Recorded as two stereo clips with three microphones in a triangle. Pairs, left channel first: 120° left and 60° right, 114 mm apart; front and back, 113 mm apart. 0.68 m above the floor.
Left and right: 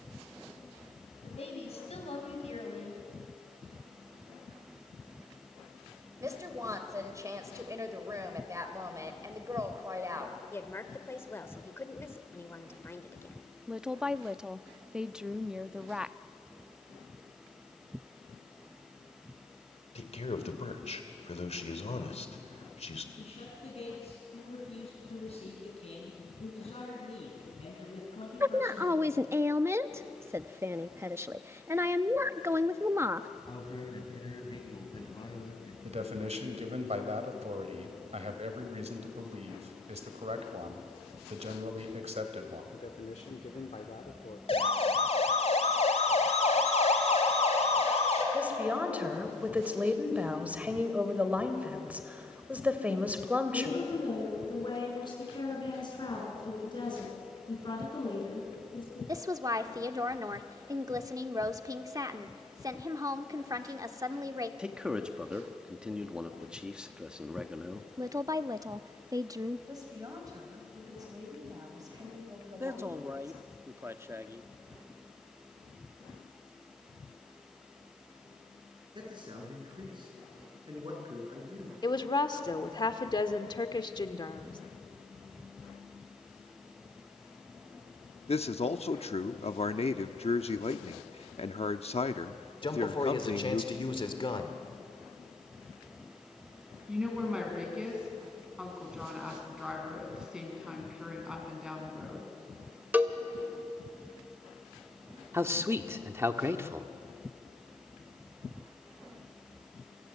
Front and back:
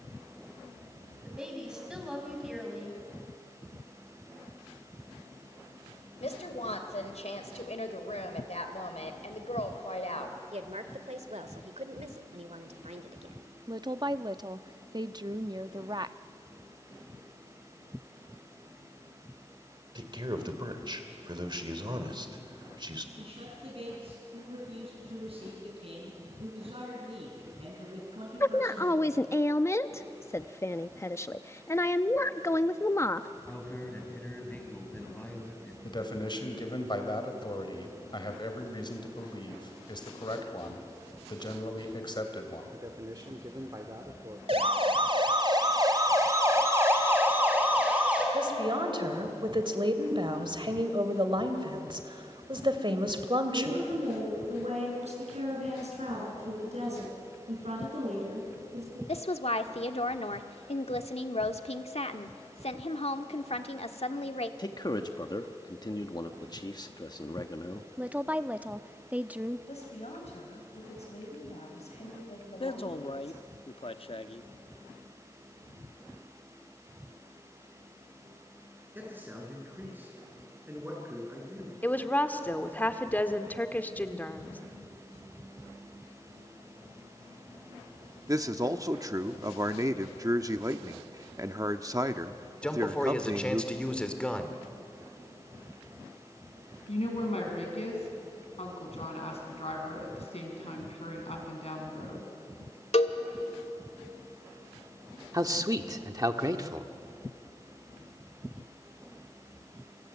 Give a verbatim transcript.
Baby, still love you dearly. Mister Watson chanced to enter the room at that moment, and the girl cried out. He had marked the place well so he couldn't miss it, and he wanted to find it again. Little by little, they drew near the rack. Take care of the birch, for though she is honest, she's... She shut the gates and refused to receive the king, who desired leave to enter with twenty... That's not always an ailment, said Fanny pettishly, and I am not going with Mamma. The definition given by that authority, I have every reason to believe, is the correct one, the generally accepted one. The definition given by that authority. Just beyond her, with its laden boughs hanging over the line fence, was the famous plum tree. The way in which the caravans traveled through the desert in front of the leader. This was why Theodora North, in glistening rose-pink satin, sent him home confronting a suddenly raped... Take courage, brother, continued one of the chiefs, addressing Ragueneau. Little by little, they drew... Just beyond her, with its laden boughs hanging over the... That's all right, replied Shaggy. Yet the sound increased, and what could I do? It was Rasta with half a dozen Turkish gendarmes. This is also true of our native Jersey Lightning and hard cider. Jump before he has a chance to use his gun. You know where my rig is? Uncle John asked the driver at the same time hurrying up and down the road. How sweet and how grateful.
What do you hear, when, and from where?
1.2 s a woman speaking: 95° left, 5.5 m
6.2 s a woman speaking: straight ahead, 3 m
10.5 s a woman speaking: 170° right, 2 m
13.7 s a woman speaking: 140° right, 0.7 m
19.9 s a man speaking: 135° left, 3 m
23.2 s a man speaking: 145° left, 6 m
28.4 s a woman speaking: 25° right, 0.5 m
33.5 s a man speaking: 75° left, 4.5 m
35.8 s a man speaking: 45° right, 3 m
42.7 s a man speaking: 130° left, 1.5 m
44.5 s a siren: 150° left, 2 m; by 48.2 s 100° left, 4 m
48.3 s a woman speaking: 135° right, 2.5 m
53.5 s a woman speaking: 170° left, 8 m
59.1 s a woman speaking: 5° right, 1.4 m
64.6 s a man speaking: 15° left, 1.2 m
68.0 s a woman speaking: 105° right, 0.8 m
69.7 s a woman speaking: 5° right, 4 m
72.6 s a man speaking: straight ahead, 0.9 m
79.0 s a man speaking: 105° right, 7.5 m
81.8 s a woman speaking: 75° left, 1.5 m
88.3 s a man speaking: 125° left, 1.0 m
92.6 s a man speaking: 80° left, 2.0 m
96.9 s a woman speaking: 25° left, 6.5 m
102.9 s a cowbell: 15° left, 2 m
105.3 s a man speaking: 125° right, 1.4 m